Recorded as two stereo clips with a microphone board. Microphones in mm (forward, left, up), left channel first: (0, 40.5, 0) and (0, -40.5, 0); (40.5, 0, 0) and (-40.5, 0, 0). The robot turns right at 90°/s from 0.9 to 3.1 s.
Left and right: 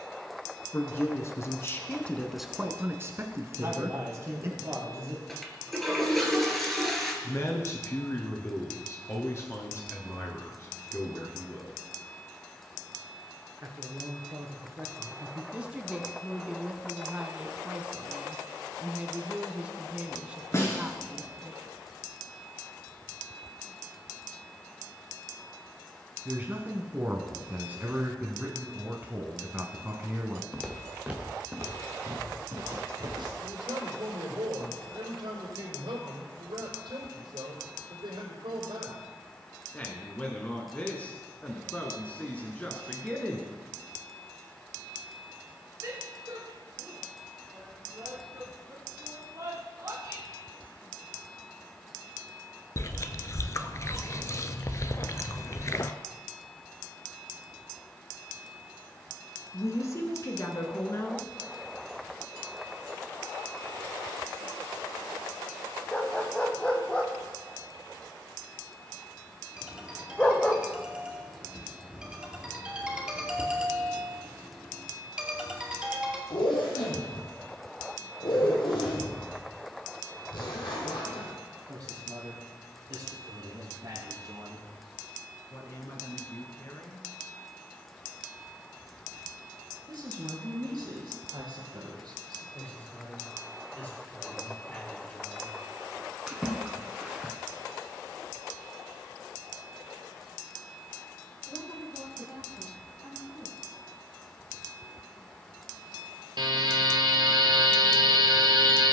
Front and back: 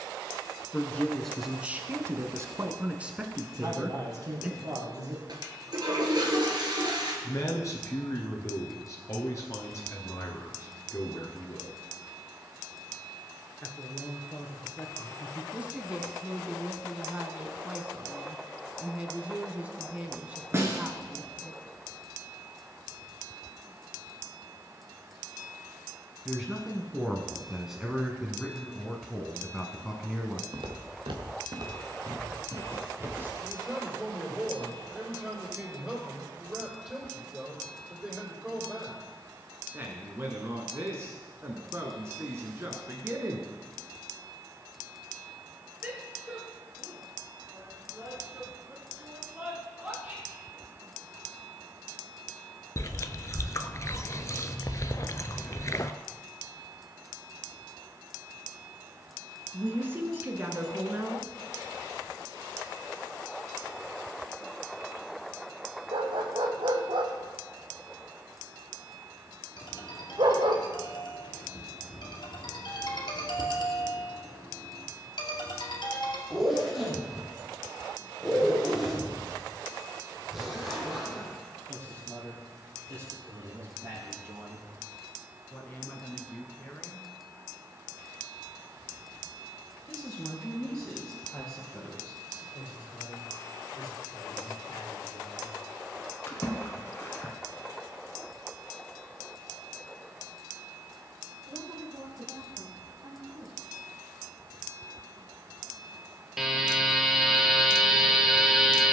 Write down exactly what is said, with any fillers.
Forgiveness was enchanted at this quite unexpected favor, and The man of superior abilities always finds admirers, go where he will. After a long pause of reflection, he Mister Dick moved and went through the highgate twice already, and had resumed his companionship with Tod in that visit. There's nothing horrible that has ever been written or told about the Buccaneer life. It was not informal war. Every time they came to help him, the rats killed themselves, but they had to call back. And in weather like this, and the boating season just beginning. Will you see Mister Gathercole now? Hostess muttered. This facility looks badly joined. What am I going to do, Carrie? This is one of your nieces, I suppose. Hostess muttered. This facility looks badly joined. Let them go off the bathroom. I'm cool.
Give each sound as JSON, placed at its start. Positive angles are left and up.
{"t": 0.7, "sound": "a man speaking", "azimuth_deg": 50, "distance_m": 1.2}
{"t": 3.5, "sound": "a man speaking", "azimuth_deg": -140, "distance_m": 4.0}
{"t": 5.3, "sound": "a toilet flushing", "azimuth_deg": 175, "distance_m": 2.0}
{"t": 7.2, "sound": "a man speaking", "azimuth_deg": 40, "distance_m": 2.0}
{"t": 13.6, "sound": "a man speaking", "azimuth_deg": -50, "distance_m": 1.7}
{"t": 15.5, "sound": "a woman speaking", "azimuth_deg": -140, "distance_m": 1.1}
{"t": 20.5, "sound": "a snare drum", "azimuth_deg": 135, "distance_m": 2.5}
{"t": 26.2, "sound": "a man speaking", "azimuth_deg": -100, "distance_m": 1.2}
{"t": 30.5, "sound": "footsteps", "azimuth_deg": 170, "distance_m": 2.0}
{"t": 33.4, "sound": "a man speaking", "azimuth_deg": -100, "distance_m": 5.0}
{"t": 39.7, "sound": "a man speaking", "azimuth_deg": 150, "distance_m": 1.6}
{"t": 45.8, "sound": "a woman speaking", "azimuth_deg": -115, "distance_m": 2.0}
{"t": 52.8, "sound": "chewing", "azimuth_deg": 45, "distance_m": 0.5}
{"t": 59.5, "sound": "a woman speaking", "azimuth_deg": 125, "distance_m": 1.5}
{"t": 65.9, "sound": "a dog barking", "azimuth_deg": 170, "distance_m": 1.8}
{"t": 69.6, "sound": "a ringtone", "azimuth_deg": -10, "distance_m": 2.0}
{"t": 76.3, "sound": "a zipper", "azimuth_deg": 95, "distance_m": 2.5}
{"t": 81.7, "sound": "a man speaking", "azimuth_deg": -130, "distance_m": 4.0}
{"t": 85.5, "sound": "a woman speaking", "azimuth_deg": 55, "distance_m": 1.9}
{"t": 89.9, "sound": "a woman speaking", "azimuth_deg": -80, "distance_m": 2.5}
{"t": 92.5, "sound": "a man speaking", "azimuth_deg": 25, "distance_m": 3.5}
{"t": 96.3, "sound": "a splash", "azimuth_deg": -15, "distance_m": 1.8}
{"t": 101.5, "sound": "a woman speaking", "azimuth_deg": 155, "distance_m": 3.5}
{"t": 106.4, "sound": "a buzzer", "azimuth_deg": -95, "distance_m": 1.3}